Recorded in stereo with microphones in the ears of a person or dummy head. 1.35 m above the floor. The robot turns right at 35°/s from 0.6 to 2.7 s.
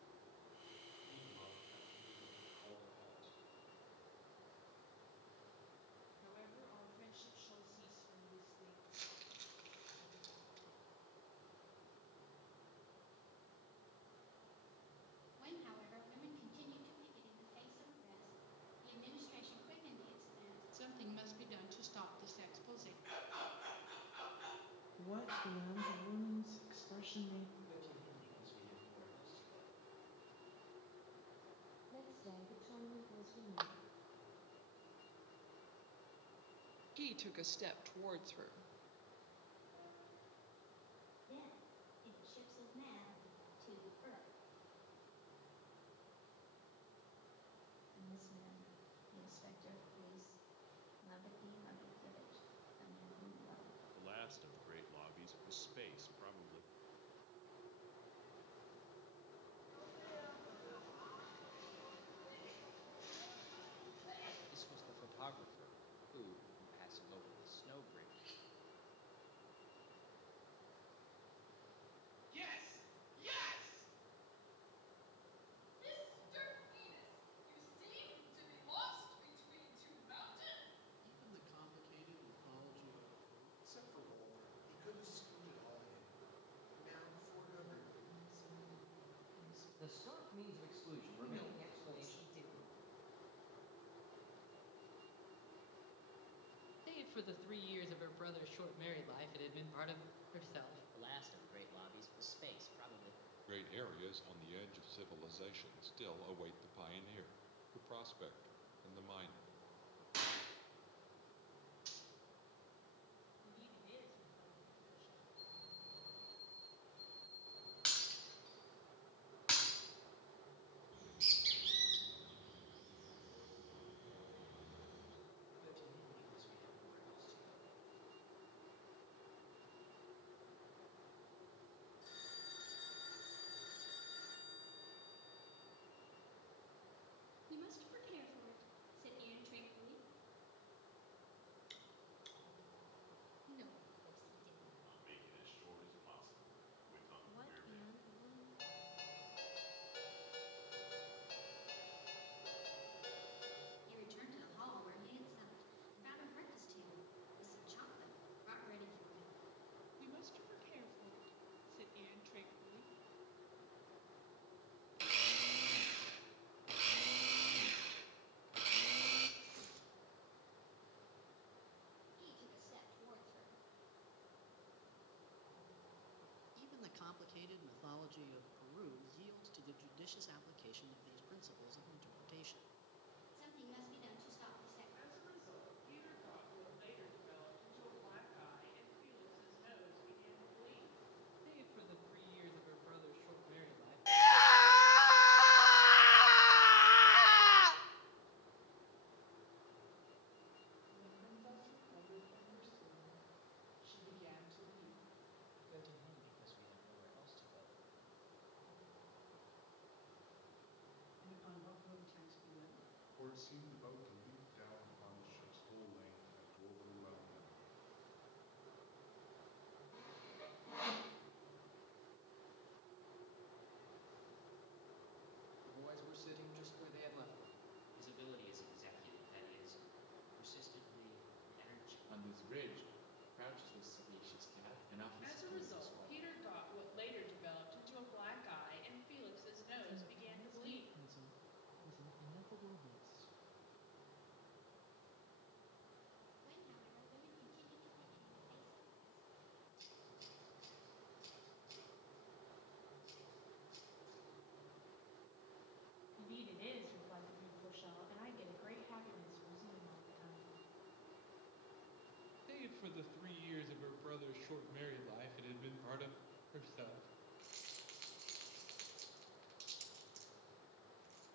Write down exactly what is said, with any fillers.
However, our friendship shall cease from this day When, however, women continued to picket in the face of arrest, the administration quickened its stance. Something must be done to stop this exposé. What beyond the woman's expression made Next day, the tournament was renewed. Guy took a step towards her. Then, in the ships of man, to Earth. And this man, the inspector of police, Labaki Labakevich, a man whom he loved. The last of the great lobbies was space, probably. This was the photographer who, in passing over the snow bridge. Yes! Yes! Mister Venus, you seem to be lost between two mountains. Even the complicated mythology of Earth. Except for Walter, he couldn't scoot it all in. But now, before Governor The stock means of exclusion remain the explanation theory. Save for the three years of her brother's short married life, it had been part of herself. The last of the great lobbies was space, probably. Great areas on the edge of civilization still await the pioneer, the prospector, and the miner. Indeed it is, replied Patricia. Go to Italy because we have nowhere else to go. We must prepare for it, said Anne tranquilly. No, of course he didn't. I'll make it as short as possible. We're talking what we're beyond ready. The woman? He returned to the hall where he had supped and found a breakfast table with some chocolate brought ready for him. We must prepare for it, said Anne tranquilly. He took a step towards her. Even the complicated mythology of Peru yields to the judicious application of these principles of interpretation. Something must be done to stop this act. As a result, Peter Cockwood later developed into a black eye and Felix's nose began to bleed. Save for the three years of her brother's short married life. When the princess recovered from her swoon, she began to weep. We go to him because we have nowhere else to go. And upon what will the tanks be laid? For it seemed about to leap down upon the ship's whole length and to overwhelm them. The boys were sitting just where they had left them. His ability as executive, that is, to persistently and energetically. On this bridge crouches the sagacious cat and often. As a result, Peter got what later developed into a black eye and Felix's nose began to bleed. Present was an ineffable bliss. When, however, women continued to picket in the face of arrest, Indeed it is, replied the beautiful shell, and I get a great happiness from singing all the time. Save for the three years of her brother's short married life, it had been part of herself.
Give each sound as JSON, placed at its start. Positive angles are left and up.
{"t": 1.1, "sound": "a man speaking", "azimuth_deg": 120, "distance_m": 3.0}
{"t": 6.2, "sound": "a woman speaking", "side_deg": 40, "distance_m": 2.0}
{"t": 8.8, "sound": "crumpling", "side_deg": -65, "distance_m": 3.0}
{"t": 15.4, "sound": "a woman speaking", "side_deg": -10, "distance_m": 3.5}
{"t": 20.7, "sound": "a woman speaking", "side_deg": -65, "distance_m": 1.8}
{"t": 23.0, "sound": "a dog barking", "side_deg": 0, "distance_m": 7.0}
{"t": 25.0, "sound": "a woman speaking", "side_deg": 35, "distance_m": 1.0}
{"t": 27.6, "sound": "a man speaking", "side_deg": 35, "distance_m": 8.0}
{"t": 31.9, "sound": "a woman speaking", "side_deg": 10, "distance_m": 1.5}
{"t": 33.6, "sound": "a clap", "side_deg": -25, "distance_m": 0.5}
{"t": 37.0, "sound": "a woman speaking", "side_deg": -50, "distance_m": 0.8}
{"t": 39.7, "sound": "a piano", "side_deg": -25, "distance_m": 4.0}
{"t": 41.3, "sound": "a woman speaking", "side_deg": 60, "distance_m": 4.5}
{"t": 47.9, "sound": "a woman speaking", "side_deg": 25, "distance_m": 3.5}
{"t": 54.0, "sound": "a man speaking", "side_deg": -55, "distance_m": 0.6}
{"t": 59.7, "sound": "a sneeze", "side_deg": 15, "distance_m": 1.5}
{"t": 64.5, "sound": "a man speaking", "side_deg": 20, "distance_m": 0.9}
{"t": 68.2, "sound": "a clink", "side_deg": -5, "distance_m": 1.6}
{"t": 72.3, "sound": "a shout", "side_deg": -10, "distance_m": 2.5}
{"t": 75.8, "sound": "a shout", "side_deg": 60, "distance_m": 6.5}
{"t": 81.0, "sound": "a man speaking", "side_deg": -75, "distance_m": 2.0}
{"t": 83.6, "sound": "a man speaking", "side_deg": 70, "distance_m": 4.0}
{"t": 88.0, "sound": "a woman speaking", "side_deg": 70, "distance_m": 5.0}
{"t": 89.8, "sound": "a man speaking", "side_deg": -10, "distance_m": 1.4}
{"t": 91.2, "sound": "a woman speaking", "side_deg": 45, "distance_m": 2.5}
{"t": 96.9, "sound": "a man speaking", "side_deg": 70, "distance_m": 1.2}
{"t": 100.9, "sound": "a man speaking", "side_deg": -20, "distance_m": 1.2}
{"t": 103.5, "sound": "a man speaking", "side_deg": -30, "distance_m": 0.9}
{"t": 110.1, "sound": "a gunshot", "side_deg": -55, "distance_m": 3.0}
{"t": 111.8, "sound": "a dropped coin", "side_deg": -65, "distance_m": 1.8}
{"t": 113.4, "sound": "a woman speaking", "side_deg": 60, "distance_m": 6.0}
{"t": 115.3, "sound": "an alarm clock", "side_deg": 30, "distance_m": 5.5}
{"t": 117.8, "sound": "breaking glass", "side_deg": 5, "distance_m": 3.5}
{"t": 120.9, "sound": "a bird", "side_deg": -35, "distance_m": 1.6}
{"t": 125.5, "sound": "a man speaking", "side_deg": 60, "distance_m": 6.5}
{"t": 132.0, "sound": "a phone ringing", "side_deg": 75, "distance_m": 3.5}
{"t": 137.5, "sound": "a woman speaking", "side_deg": -70, "distance_m": 3.0}
{"t": 141.7, "sound": "chewing", "side_deg": 0, "distance_m": 1.3}
{"t": 143.5, "sound": "a woman speaking", "side_deg": -45, "distance_m": 1.9}
{"t": 144.8, "sound": "a man speaking", "side_deg": -10, "distance_m": 3.0}
{"t": 147.3, "sound": "a woman speaking", "side_deg": 65, "distance_m": 0.9}
{"t": 148.6, "sound": "a ringtone", "side_deg": 80, "distance_m": 6.0}
{"t": 153.9, "sound": "a woman speaking", "side_deg": 55, "distance_m": 4.0}
{"t": 160.0, "sound": "a woman speaking", "side_deg": -50, "distance_m": 1.7}
{"t": 165.0, "sound": "a blender", "side_deg": -35, "distance_m": 1.0}
{"t": 169.4, "sound": "tearing paper", "side_deg": -50, "distance_m": 1.1}
{"t": 172.2, "sound": "a woman speaking", "side_deg": -25, "distance_m": 3.0}
{"t": 176.6, "sound": "a man speaking", "side_deg": -80, "distance_m": 0.8}
{"t": 183.3, "sound": "a woman speaking", "side_deg": 30, "distance_m": 4.5}
{"t": 184.9, "sound": "a woman speaking", "side_deg": 15, "distance_m": 7.5}
{"t": 191.4, "sound": "a man speaking", "side_deg": -45, "distance_m": 1.8}
{"t": 194.1, "sound": "a scream", "side_deg": 15, "distance_m": 0.6}
{"t": 200.9, "sound": "a woman speaking", "side_deg": -30, "distance_m": 3.0}
{"t": 205.6, "sound": "a man speaking", "side_deg": -20, "distance_m": 2.0}
{"t": 211.2, "sound": "a man speaking", "side_deg": 30, "distance_m": 4.5}
{"t": 213.2, "sound": "a man speaking", "side_deg": 90, "distance_m": 3.0}
{"t": 219.9, "sound": "sawing", "side_deg": 15, "distance_m": 1.6}
{"t": 225.7, "sound": "a man speaking", "side_deg": -85, "distance_m": 2.0}
{"t": 228.0, "sound": "a man speaking", "side_deg": 80, "distance_m": 3.5}
{"t": 232.1, "sound": "a man speaking", "side_deg": -55, "distance_m": 1.6}
{"t": 235.2, "sound": "a woman speaking", "side_deg": 55, "distance_m": 3.5}
{"t": 239.8, "sound": "a woman speaking", "side_deg": -50, "distance_m": 0.6}
{"t": 246.4, "sound": "a woman speaking", "side_deg": -45, "distance_m": 3.0}
{"t": 249.8, "sound": "scissors", "side_deg": -20, "distance_m": 3.5}
{"t": 256.2, "sound": "a woman speaking", "side_deg": 15, "distance_m": 3.0}
{"t": 262.5, "sound": "a man speaking", "side_deg": -50, "distance_m": 1.3}
{"t": 267.4, "sound": "keys jangling", "side_deg": -55, "distance_m": 1.2}